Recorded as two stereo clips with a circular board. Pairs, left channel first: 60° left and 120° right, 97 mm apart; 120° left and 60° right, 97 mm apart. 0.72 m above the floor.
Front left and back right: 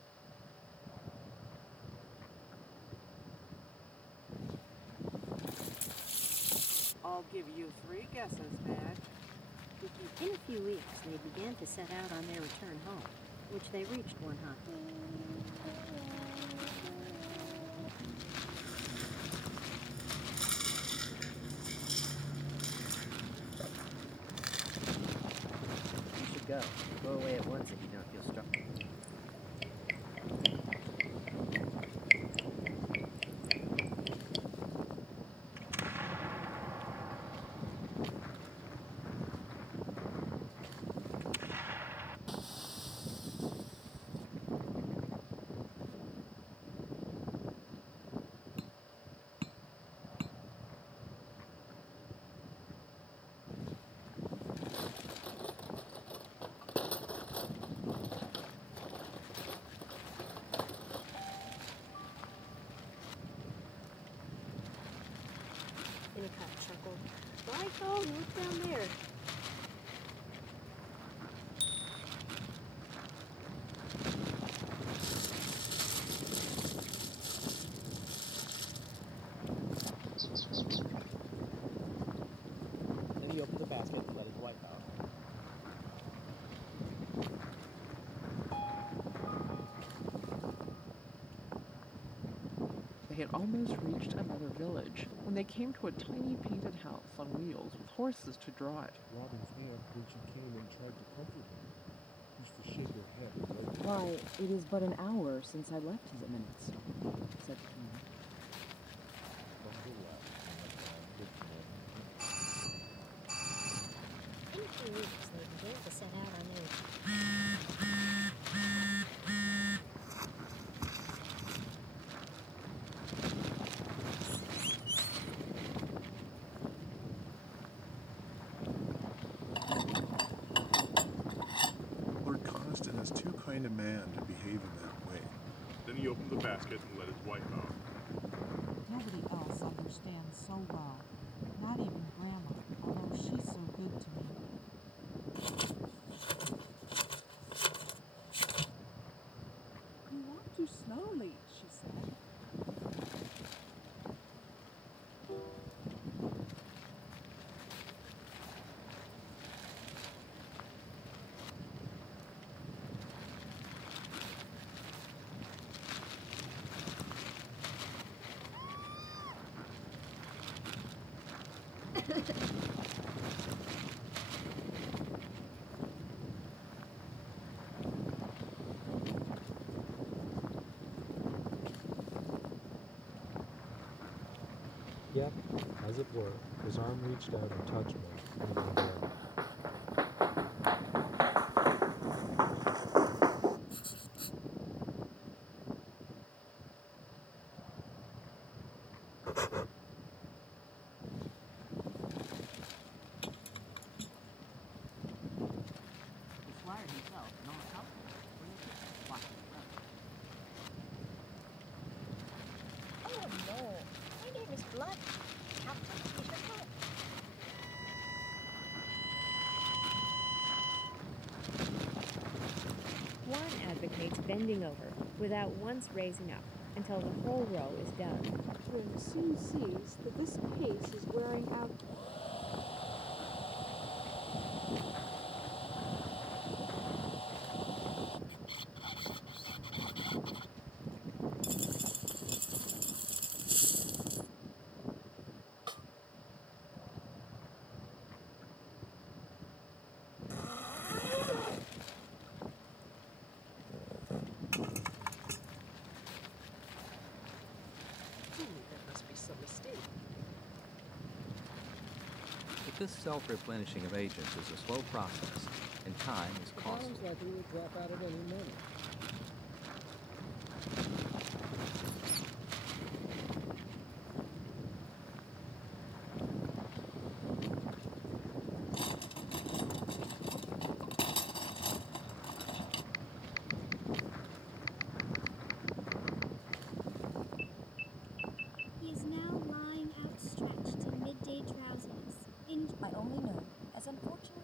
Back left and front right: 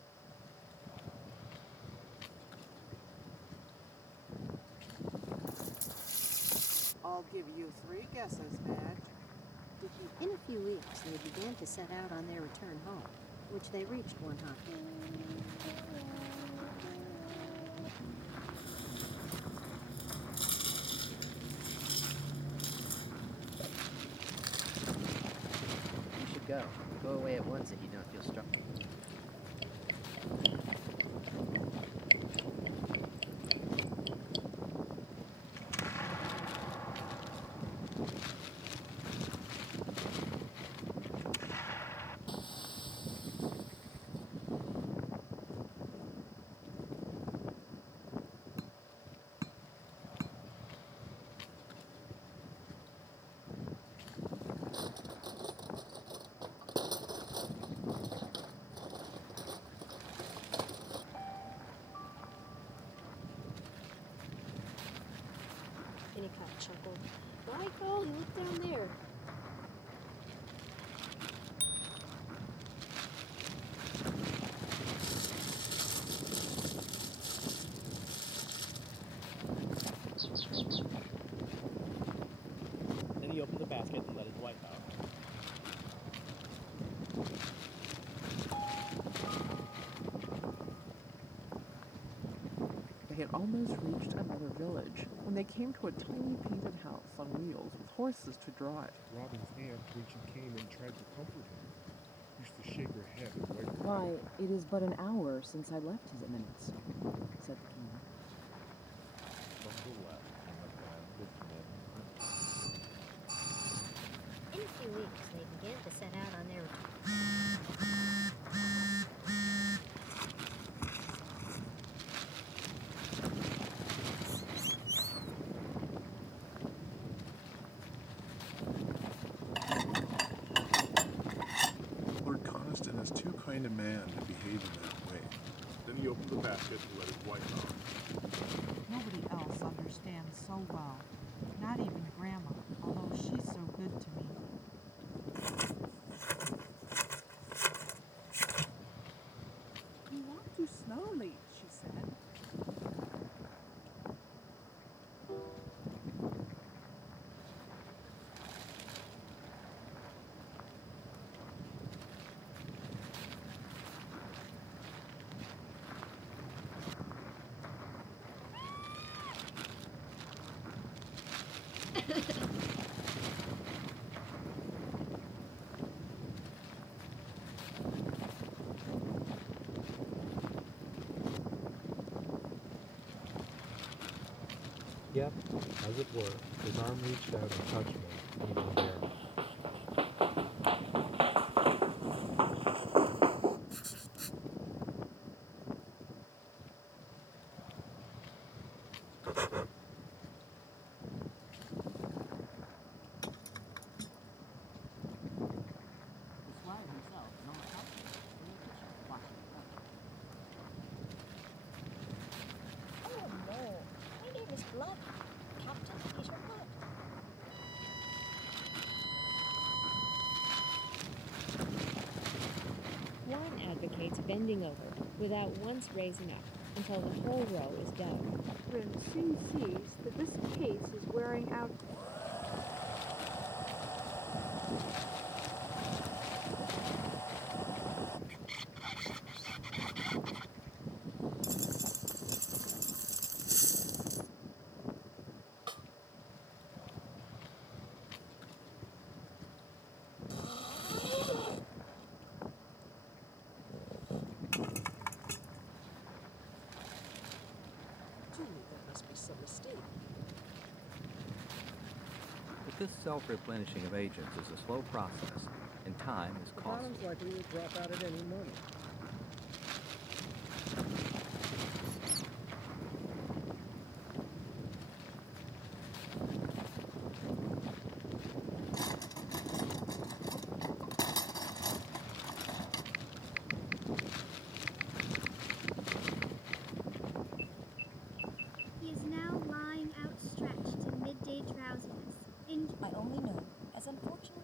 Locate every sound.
5.5 s a running tap: 70° left
7.0 s a woman speaking: 10° right
10.2 s a woman speaking: 170° left
14.7 s singing: 155° left
18.0 s chewing: 145° left
24.3 s crushing: 40° right
26.2 s a man speaking: 10° left
28.5 s dripping: 30° right
35.6 s an explosion: straight behind
42.3 s breaking glass: 155° left
48.6 s hammering: 110° right
54.7 s a drawer: 15° right
61.1 s a piano: 55° left
66.2 s a woman speaking: 125° left
71.6 s a bicycle bell: 130° right
75.0 s crumpling: 90° left
80.0 s a bird: 70° right
83.2 s a man speaking: 175° right
88.5 s a piano: 80° left
93.1 s a woman speaking: 15° right
99.1 s a man speaking: 35° left
103.8 s a woman speaking: 85° left
109.6 s a man speaking: 130° right
112.2 s a doorbell: 40° right
114.5 s a woman speaking: 135° right
116.9 s a phone buzzing: 65° right
120.0 s scissors: 175° right
124.2 s a siren: 5° right; by 125.3 s straight ahead
129.6 s dishes clattering: 30° left
132.2 s a man speaking: straight behind
135.9 s a man speaking: 20° right
138.9 s a woman speaking: 40° left
145.3 s scissors: 60° left
150.1 s a woman speaking: 60° left
155.3 s a piano: 80° left
168.5 s a scream: 170° right
171.9 s laughter: 160° right
185.1 s a man speaking: 50° left
188.4 s running footsteps: 70° right; by 193.6 s 75° right
193.7 s writing: 35° left
199.3 s breathing: 5° left
203.2 s a rattle: 75° left
206.4 s a man speaking: 145° left
213.0 s a woman speaking: 140° left
217.5 s a violin: 60° right
223.3 s a woman speaking: 125° left
228.7 s a woman speaking: 135° right
231.8 s a hair dryer: 55° left
238.3 s a squeak: 35° left
241.4 s a dropped coin: 110° right
245.7 s a snare drum: 90° right
250.3 s a zipper: 125° left
254.5 s a rattle: straight behind
258.3 s a woman speaking: 140° left
262.7 s a man speaking: 40° right
266.6 s a woman speaking: 60° left
271.8 s a squeak: 145° right
278.7 s a drawer: 75° left
282.9 s typing on a keyboard: 15° left
287.4 s an alarm: 150° left
288.8 s a woman speaking: 40° left
292.8 s a woman speaking: 100° left